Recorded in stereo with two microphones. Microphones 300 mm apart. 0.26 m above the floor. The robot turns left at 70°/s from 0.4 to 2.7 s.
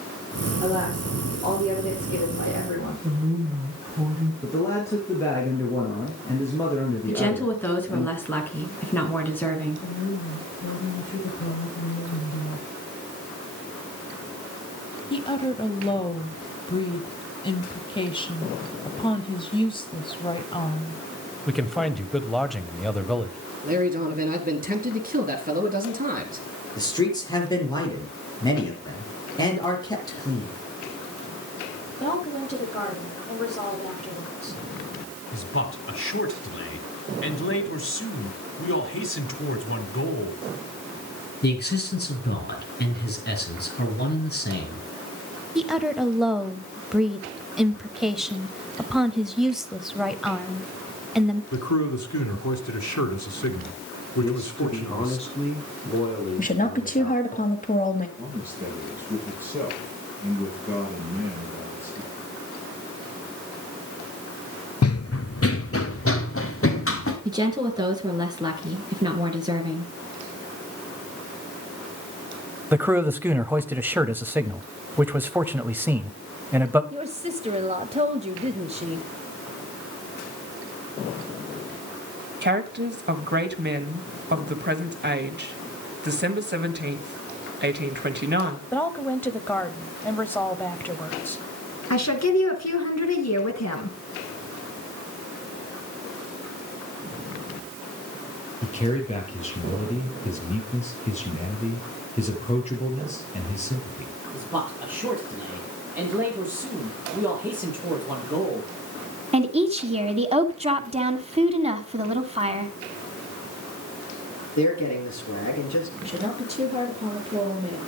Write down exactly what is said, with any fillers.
Alas, all the evidence given by everyone. But the lad took the bag under one arm and his mother under the Be other. Be gentle with those who are less lucky, if not more deserving. He uttered a low, breathed imprecation upon his useless right arm. We can find you good lodging in the other village. Larry Donovan, I've been tempted to kill that fellow a dozen times. The streets have been lighted, many of them, and are kept clean. We all go into the garden and resolve afterwards. Is but a short delay, and late or soon we all hasten towards one goal. The existence of God and his essence are one and the same. He uttered a low, breathed imprecation upon his useless right arm, and the... The crew of the schooner hoisted a shirt as a signal, which was fortunate. Honestly, loyally. We should not be too hard upon the poor old man. With itself and with God and man. Be gentle with those who are less lucky, if not more deserving. The crew of the schooner hoisted a shirt as a signal, which was fortunately seen, and a bu- Your sister-in-law told you, didn't she? Characters of Great Men of the Present Age, December seventeenth, eighteen twenty-nine. Then I'll go into the garden and resolve afterwards. I shall give you a few hundred a year with him. He carried back his humility, his meekness, his humanity, his approachableness, and his sympathy. It was but a short delay, and late or soon we all hasten towards one goal. And each year the oak dropped down food enough for the little fire. They're getting the swag, and just... We should not be too hard upon the poor old man.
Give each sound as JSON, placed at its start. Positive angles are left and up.
{"t": 0.6, "sound": "a woman speaking", "azimuth_deg": -155, "distance_m": 7.5}
{"t": 3.0, "sound": "a woman speaking", "side_deg": -5, "distance_m": 2.0}
{"t": 4.4, "sound": "a man speaking", "side_deg": 10, "distance_m": 4.0}
{"t": 7.1, "sound": "a woman speaking", "side_deg": 5, "distance_m": 4.0}
{"t": 9.8, "sound": "a woman speaking", "side_deg": 40, "distance_m": 8.5}
{"t": 15.1, "sound": "a woman speaking", "side_deg": 15, "distance_m": 1.2}
{"t": 21.5, "sound": "a man speaking", "side_deg": 0, "distance_m": 1.0}
{"t": 23.6, "sound": "a man speaking", "side_deg": -30, "distance_m": 3.0}
{"t": 26.8, "sound": "a man speaking", "side_deg": 15, "distance_m": 5.5}
{"t": 32.0, "sound": "a woman speaking", "side_deg": 20, "distance_m": 9.5}
{"t": 35.3, "sound": "a man speaking", "side_deg": 45, "distance_m": 2.0}
{"t": 41.4, "sound": "a man speaking", "side_deg": 35, "distance_m": 4.0}
{"t": 45.5, "sound": "a woman speaking", "side_deg": 0, "distance_m": 0.9}
{"t": 51.5, "sound": "a man speaking", "side_deg": 70, "distance_m": 2.5}
{"t": 54.2, "sound": "a man speaking", "side_deg": 20, "distance_m": 8.0}
{"t": 56.4, "sound": "a woman speaking", "side_deg": 25, "distance_m": 1.6}
{"t": 58.2, "sound": "a man speaking", "side_deg": -5, "distance_m": 9.0}
{"t": 64.8, "sound": "running footsteps", "side_deg": 55, "distance_m": 0.6}
{"t": 67.2, "sound": "a woman speaking", "side_deg": -15, "distance_m": 3.5}
{"t": 72.7, "sound": "a man speaking", "side_deg": -5, "distance_m": 0.9}
{"t": 76.9, "sound": "a woman speaking", "side_deg": -20, "distance_m": 1.0}
{"t": 82.4, "sound": "a woman speaking", "side_deg": -35, "distance_m": 1.6}
{"t": 88.7, "sound": "a woman speaking", "side_deg": 5, "distance_m": 1.3}
{"t": 91.9, "sound": "a woman speaking", "side_deg": 60, "distance_m": 3.0}
{"t": 98.6, "sound": "a man speaking", "side_deg": 20, "distance_m": 5.0}
{"t": 104.3, "sound": "a man speaking", "side_deg": -5, "distance_m": 8.0}
{"t": 109.3, "sound": "a woman speaking", "side_deg": -20, "distance_m": 1.7}
{"t": 114.6, "sound": "a man speaking", "side_deg": 60, "distance_m": 5.5}
{"t": 116.0, "sound": "a woman speaking", "side_deg": -20, "distance_m": 5.0}